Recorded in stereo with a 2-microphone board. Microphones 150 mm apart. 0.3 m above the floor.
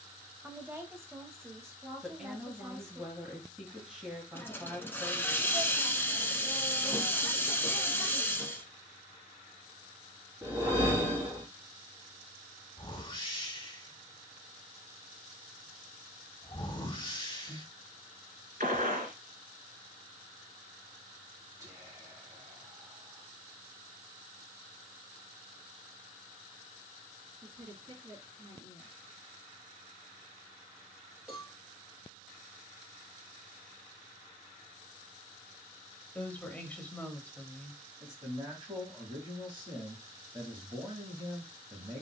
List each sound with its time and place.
0.4 s a woman speaking: 15° right (ahead or behind), 1.4 m
2.0 s a woman speaking: 5° right (ahead or behind), 1.6 m
4.3 s a hiss: 15° left (ahead or behind), 1.1 m
10.4 s a whoosh: 30° right (ahead or behind), 2 m
12.8 s a whoosh: 35° left (ahead or behind), 1.0 m
18.6 s a gunshot: 70° right (ahead or behind), 2 m
21.6 s whispering: 30° right (ahead or behind), 2 m
27.4 s a woman speaking: 40° right (ahead or behind), 3 m
31.3 s a cowbell: 10° right (ahead or behind), 1.8 m
36.1 s a woman speaking: 10° left (ahead or behind), 1.1 m
38.0 s a man speaking: 30° right (ahead or behind), 2.5 m